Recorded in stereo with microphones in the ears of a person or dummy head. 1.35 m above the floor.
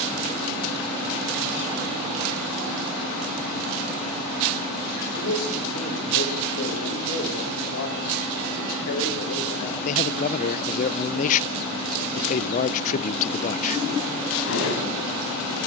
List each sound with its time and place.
5.2 s a man speaking: 75° left (ahead or behind), 3 m
9.8 s a man speaking: 40° left (ahead or behind), 0.6 m
14.4 s a drawer: 80° left, 5.5 m